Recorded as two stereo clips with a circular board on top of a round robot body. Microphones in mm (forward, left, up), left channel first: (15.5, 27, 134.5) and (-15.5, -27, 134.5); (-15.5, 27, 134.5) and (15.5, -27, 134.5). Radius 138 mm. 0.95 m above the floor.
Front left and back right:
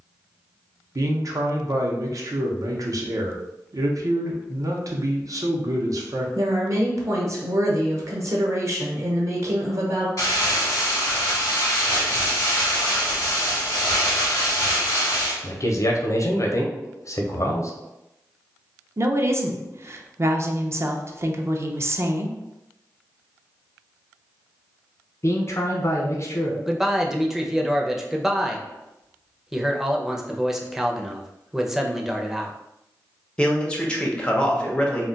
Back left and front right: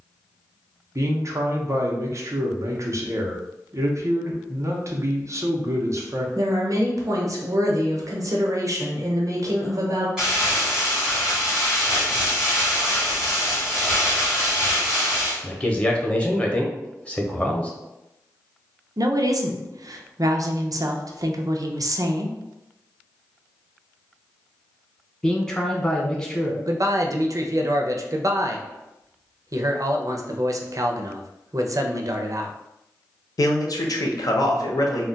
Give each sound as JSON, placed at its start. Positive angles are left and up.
{"t": 0.9, "sound": "a man speaking", "azimuth_deg": -95, "distance_m": 0.7}
{"t": 6.3, "sound": "a woman speaking", "azimuth_deg": -85, "distance_m": 1.0}
{"t": 10.2, "sound": "crumpling", "azimuth_deg": 25, "distance_m": 0.8}
{"t": 15.4, "sound": "a man speaking", "azimuth_deg": 55, "distance_m": 0.8}
{"t": 19.0, "sound": "a woman speaking", "azimuth_deg": -75, "distance_m": 0.5}
{"t": 25.2, "sound": "a man speaking", "azimuth_deg": 40, "distance_m": 1.0}
{"t": 26.7, "sound": "a man speaking", "azimuth_deg": -35, "distance_m": 0.5}
{"t": 33.4, "sound": "a man speaking", "azimuth_deg": 135, "distance_m": 0.7}